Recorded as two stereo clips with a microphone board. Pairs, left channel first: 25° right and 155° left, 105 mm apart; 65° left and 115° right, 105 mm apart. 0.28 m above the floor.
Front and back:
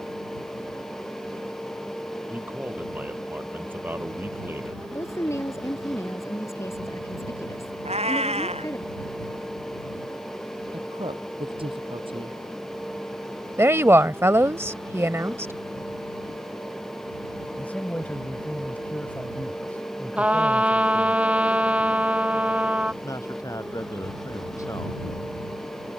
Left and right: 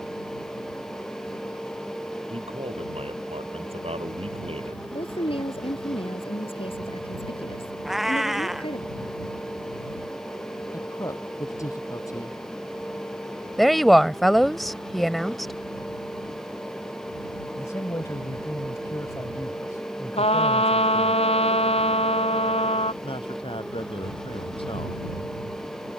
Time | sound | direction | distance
2.3 | a man speaking | 125° right | ?
4.9 | a woman speaking | 40° left | ?
7.8 | a cat meowing | 160° left | ?
10.7 | a woman speaking | 125° left | ?
13.6 | a woman speaking | 155° left | ?
17.6 | a man speaking | 45° left | ?
20.2 | a trumpet | 80° left | ?
23.0 | a man speaking | 35° left | ?